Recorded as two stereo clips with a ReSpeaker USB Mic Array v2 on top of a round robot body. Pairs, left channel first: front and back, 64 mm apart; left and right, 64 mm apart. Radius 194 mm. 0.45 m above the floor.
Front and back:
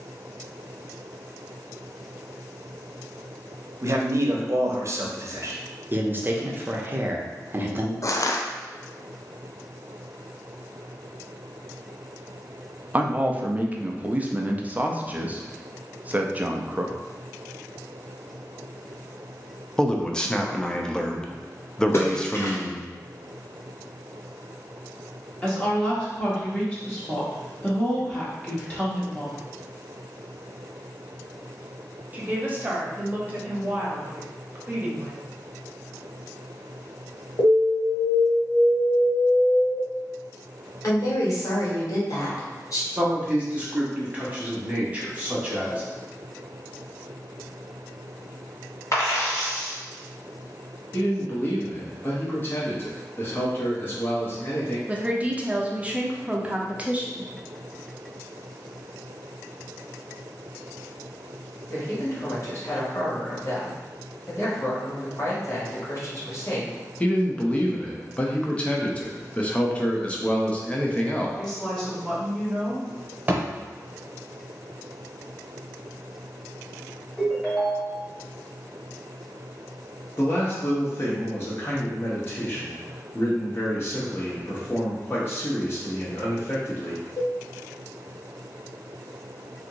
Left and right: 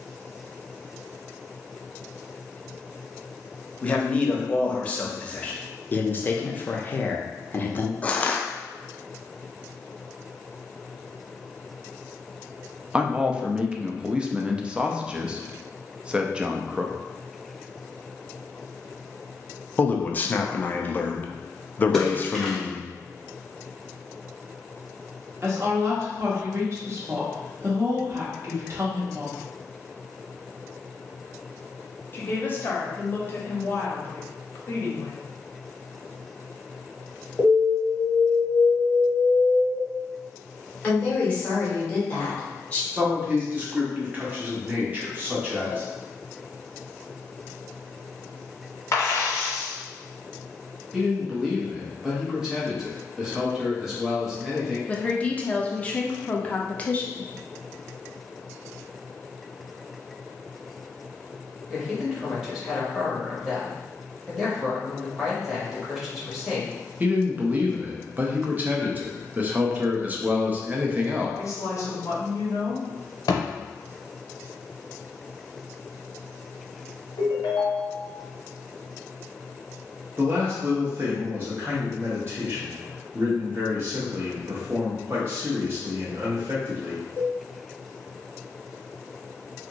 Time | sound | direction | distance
3.8 | a man speaking | 155° left | 1.0 m
5.9 | a man speaking | 135° left | 0.9 m
8.0 | crushing | 25° left | 0.6 m
12.9 | a man speaking | 145° right | 0.7 m
19.8 | a man speaking | 65° left | 0.7 m
21.9 | a splash | 10° left | 1.4 m
25.4 | a woman speaking | 60° right | 1.3 m
32.1 | a woman speaking | 130° left | 1.1 m
37.4 | an alarm | 20° right | 1.4 m
40.8 | a woman speaking | 25° left | 1.8 m
42.9 | a man speaking | 130° right | 1.6 m
48.9 | a dropped coin | 40° left | 1.2 m
50.9 | a man speaking | 15° right | 1.4 m
54.9 | a woman speaking | 135° left | 0.9 m
61.7 | a man speaking | 10° right | 1.8 m
67.0 | a man speaking | 55° right | 0.9 m
71.4 | a woman speaking | 80° left | 1.5 m
73.3 | a thud | 110° left | 0.8 m
77.2 | a ringtone | 90° left | 1.3 m
80.2 | a man speaking | 45° right | 1.0 m
87.2 | a cowbell | 35° left | 0.9 m